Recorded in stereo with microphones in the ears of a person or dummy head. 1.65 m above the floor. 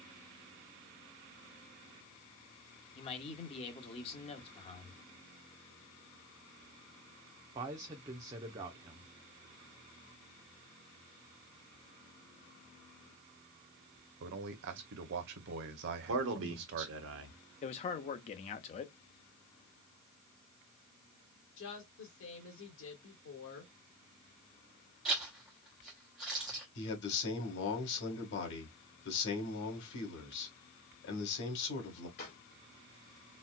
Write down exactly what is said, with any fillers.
You might even be able to leave some notes behind. Spies had been set about him. I would only ask you to watch a boy as I had from the start. Said I. It was hard work getting out to it. Just the same as he did before. He had the same long, slender body, the same long feelers, and the same sort of look.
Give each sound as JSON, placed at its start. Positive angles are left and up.
{"t": 3.0, "sound": "a man speaking", "side_deg": 30, "distance_m": 1.1}
{"t": 7.5, "sound": "a man speaking", "side_deg": -15, "distance_m": 0.6}
{"t": 14.2, "sound": "a man speaking", "side_deg": -55, "distance_m": 0.8}
{"t": 16.1, "sound": "a man speaking", "side_deg": -65, "distance_m": 1.0}
{"t": 17.6, "sound": "a man speaking", "side_deg": 35, "distance_m": 0.7}
{"t": 21.6, "sound": "a woman speaking", "side_deg": 70, "distance_m": 1.8}
{"t": 25.1, "sound": "a zipper", "side_deg": 0, "distance_m": 0.6}
{"t": 26.8, "sound": "a man speaking", "side_deg": 70, "distance_m": 1.8}
{"t": 32.2, "sound": "a pop", "side_deg": 60, "distance_m": 2.5}